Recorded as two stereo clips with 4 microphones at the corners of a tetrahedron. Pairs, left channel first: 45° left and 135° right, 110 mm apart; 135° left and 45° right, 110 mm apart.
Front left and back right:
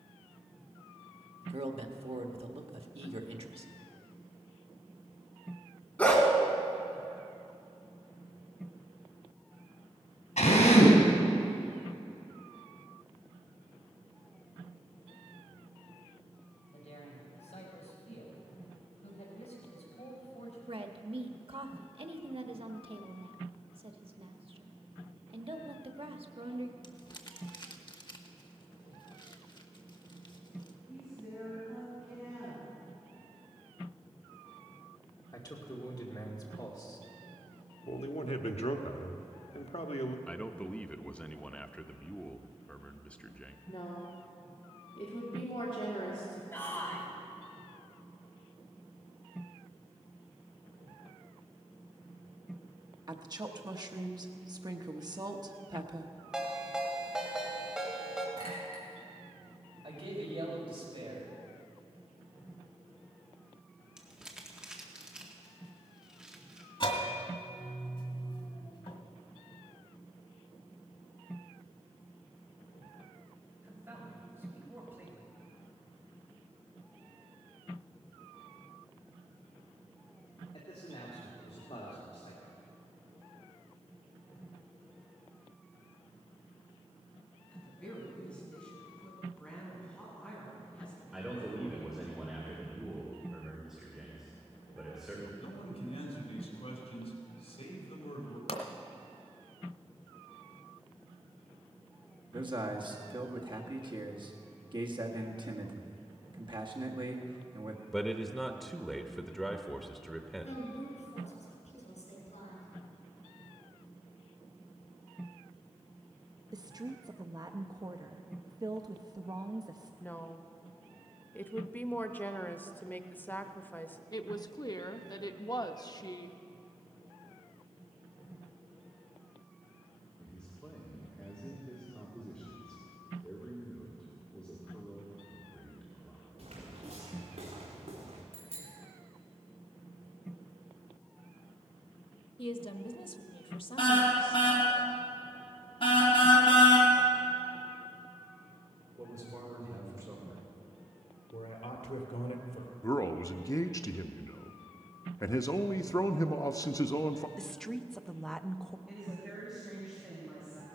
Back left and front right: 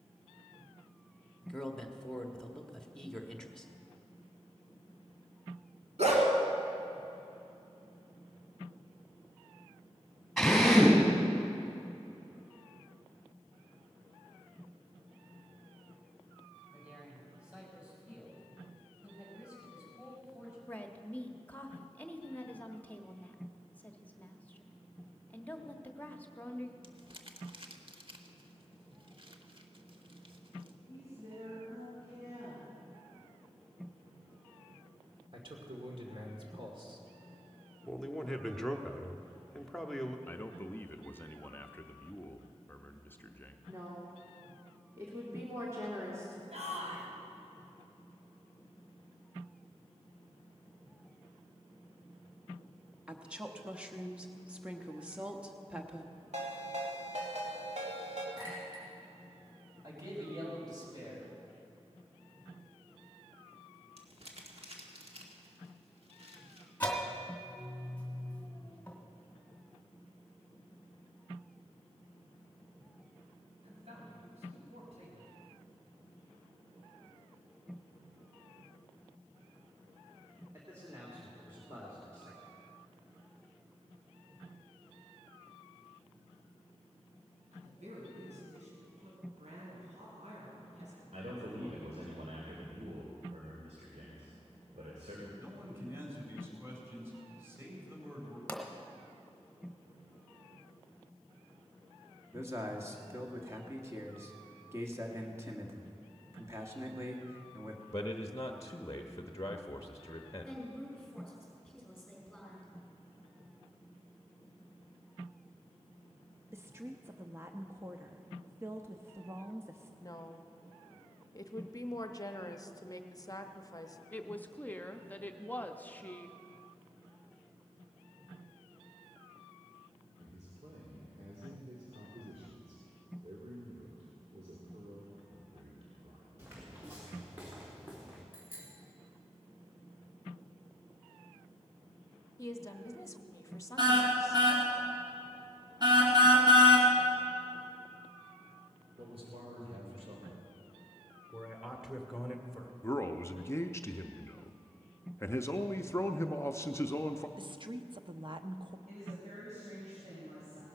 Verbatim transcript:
The girl bent forward with a look of eager interest. Bread, meat, coffee, anything that is on the table now, said his master. And don't let the grass grow under... He's there again. I took the wounded man's pulse. Only one had been drunk on him, and probably a... I don't believe it was anyone after the mule, murmured Mister Jenk. No. It would be more generous to die. Add the chopped mushrooms, sprinkle with salt, pepper. I gave a yell of despair. I don't believe it was anyone after the pool, murmured Mister Jenks. But it's certainly... No one can answer these questions, save the murderer. Those eyes, filled with happy tears, gazed at him timidly, compassionately, and with... But it is not too late for the dry forces to repent. Then the brute forces of people still fly. The streets of the Latin Quarter, filled with throngs of... No. It would be more generous to make the sacrifice. It was clear that it was she. His playing, as in his compositions, every note was a pearl of great price. He has done business with me for some years. What was Farmer have for summer? Where I ought to have gone it for. Girl was engaged to him, you know, and has only thrown him off since his own fa- The streets of the Latin Quarter.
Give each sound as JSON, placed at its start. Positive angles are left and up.
{"t": 1.4, "sound": "a man speaking", "azimuth_deg": -140, "distance_m": 1.4}
{"t": 6.0, "sound": "a dog barking", "azimuth_deg": -30, "distance_m": 2.5}
{"t": 10.4, "sound": "a drill", "azimuth_deg": 45, "distance_m": 4.0}
{"t": 16.7, "sound": "a man speaking", "azimuth_deg": 35, "distance_m": 5.0}
{"t": 20.7, "sound": "a woman speaking", "azimuth_deg": -155, "distance_m": 1.2}
{"t": 26.8, "sound": "crumpling", "azimuth_deg": -5, "distance_m": 1.1}
{"t": 30.9, "sound": "a woman speaking", "azimuth_deg": -50, "distance_m": 6.5}
{"t": 35.3, "sound": "a man speaking", "azimuth_deg": -5, "distance_m": 2.5}
{"t": 37.9, "sound": "a man speaking", "azimuth_deg": 50, "distance_m": 1.2}
{"t": 40.3, "sound": "a man speaking", "azimuth_deg": 110, "distance_m": 0.7}
{"t": 43.7, "sound": "a woman speaking", "azimuth_deg": 15, "distance_m": 2.0}
{"t": 46.5, "sound": "a shout", "azimuth_deg": -25, "distance_m": 4.5}
{"t": 53.1, "sound": "a woman speaking", "azimuth_deg": -120, "distance_m": 1.1}
{"t": 56.3, "sound": "a ringtone", "azimuth_deg": -50, "distance_m": 3.0}
{"t": 58.4, "sound": "a clink", "azimuth_deg": 10, "distance_m": 6.0}
{"t": 59.8, "sound": "a man speaking", "azimuth_deg": -100, "distance_m": 4.5}
{"t": 64.0, "sound": "crumpling", "azimuth_deg": -50, "distance_m": 1.8}
{"t": 66.8, "sound": "a bell", "azimuth_deg": 65, "distance_m": 1.7}
{"t": 73.6, "sound": "a man speaking", "azimuth_deg": -65, "distance_m": 4.5}
{"t": 80.5, "sound": "a man speaking", "azimuth_deg": 20, "distance_m": 2.5}
{"t": 87.5, "sound": "a woman speaking", "azimuth_deg": -35, "distance_m": 6.5}
{"t": 91.1, "sound": "a man speaking", "azimuth_deg": -50, "distance_m": 2.5}
{"t": 95.4, "sound": "a man speaking", "azimuth_deg": 25, "distance_m": 4.0}
{"t": 98.5, "sound": "a pop", "azimuth_deg": 60, "distance_m": 1.8}
{"t": 102.3, "sound": "a man speaking", "azimuth_deg": -105, "distance_m": 1.7}
{"t": 107.9, "sound": "a man speaking", "azimuth_deg": 135, "distance_m": 0.8}
{"t": 110.4, "sound": "a woman speaking", "azimuth_deg": 45, "distance_m": 6.0}
{"t": 116.5, "sound": "a woman speaking", "azimuth_deg": -100, "distance_m": 0.6}
{"t": 120.0, "sound": "a woman speaking", "azimuth_deg": 110, "distance_m": 0.8}
{"t": 124.1, "sound": "a woman speaking", "azimuth_deg": 75, "distance_m": 0.8}
{"t": 130.2, "sound": "a man speaking", "azimuth_deg": -35, "distance_m": 2.0}
{"t": 136.4, "sound": "footsteps", "azimuth_deg": -110, "distance_m": 5.5}
{"t": 138.3, "sound": "a bicycle bell", "azimuth_deg": -115, "distance_m": 5.0}
{"t": 142.4, "sound": "a woman speaking", "azimuth_deg": 80, "distance_m": 0.9}
{"t": 143.8, "sound": "a car horn", "azimuth_deg": 10, "distance_m": 3.0}
{"t": 149.0, "sound": "a man speaking", "azimuth_deg": -75, "distance_m": 3.5}
{"t": 151.3, "sound": "a man speaking", "azimuth_deg": 45, "distance_m": 1.9}
{"t": 152.8, "sound": "a man speaking", "azimuth_deg": 90, "distance_m": 0.6}
{"t": 157.4, "sound": "a woman speaking", "azimuth_deg": -40, "distance_m": 0.7}
{"t": 158.9, "sound": "a woman speaking", "azimuth_deg": -50, "distance_m": 3.5}